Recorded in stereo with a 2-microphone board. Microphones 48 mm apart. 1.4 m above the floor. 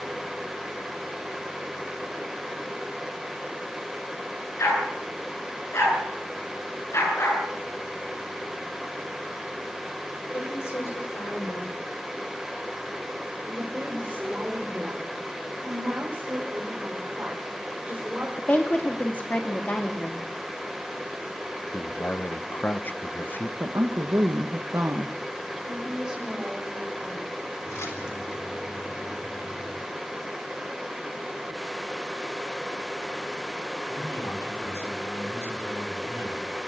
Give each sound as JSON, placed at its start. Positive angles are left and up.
{"t": 4.6, "sound": "a dog barking", "side_deg": 80, "distance_m": 10.0}
{"t": 10.3, "sound": "a woman speaking", "side_deg": 65, "distance_m": 5.0}
{"t": 13.4, "sound": "a woman speaking", "side_deg": -35, "distance_m": 4.0}
{"t": 18.4, "sound": "a woman speaking", "side_deg": 35, "distance_m": 2.5}
{"t": 21.7, "sound": "a man speaking", "side_deg": 45, "distance_m": 0.8}
{"t": 23.6, "sound": "a woman speaking", "side_deg": -65, "distance_m": 1.5}
{"t": 25.6, "sound": "a woman speaking", "side_deg": -15, "distance_m": 6.5}
{"t": 27.6, "sound": "a splash", "side_deg": 90, "distance_m": 4.0}
{"t": 33.9, "sound": "a man speaking", "side_deg": 85, "distance_m": 5.0}